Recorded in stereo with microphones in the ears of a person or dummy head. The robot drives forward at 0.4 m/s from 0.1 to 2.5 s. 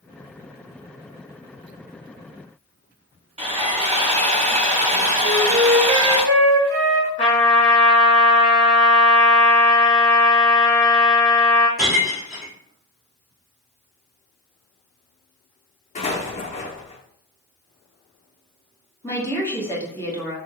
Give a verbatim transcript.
My dear, she said to Theodora,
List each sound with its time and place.
3.4 s sawing: 30° right (ahead or behind), 0.8 m
5.2 s a flute: 75° right (ahead or behind), 0.9 m
7.2 s a trumpet: 30° left (ahead or behind), 1.2 m
11.8 s breaking glass: 5° left (ahead or behind), 1.7 m
15.9 s an explosion: 35° left (ahead or behind), 0.7 m
19.0 s a woman speaking: 10° left (ahead or behind), 1.1 m